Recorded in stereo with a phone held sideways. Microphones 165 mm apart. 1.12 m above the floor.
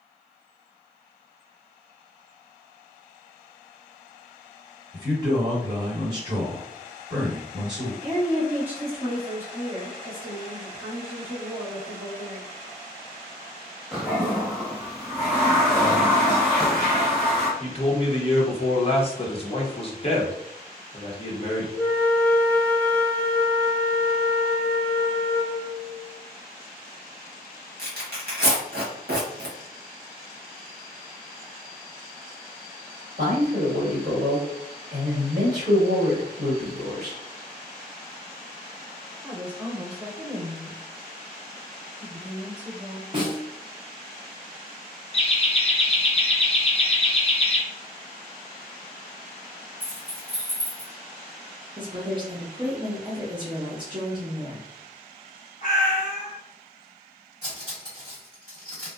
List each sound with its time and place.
4.9 s a man speaking: 25° right (ahead or behind), 1.8 m
8.0 s a woman speaking: 15° right (ahead or behind), 1.1 m
13.9 s a toilet flushing: 5° right (ahead or behind), 1.3 m
17.6 s a man speaking: 35° left (ahead or behind), 0.8 m
21.8 s a flute: 10° left (ahead or behind), 1.0 m
27.8 s tearing paper: 70° right (ahead or behind), 1.0 m
33.2 s a man speaking: 45° right (ahead or behind), 1.5 m
39.2 s a woman speaking: 5° right (ahead or behind), 0.5 m
43.1 s a snare drum: 30° right (ahead or behind), 0.9 m
45.1 s laughter: 35° left (ahead or behind), 0.7 m
49.8 s keys jangling: 15° right (ahead or behind), 1.4 m
51.8 s a woman speaking: 30° right (ahead or behind), 0.6 m
55.6 s a cat meowing: 50° left (ahead or behind), 1.0 m
57.4 s cutlery clinking: 25° right (ahead or behind), 1.7 m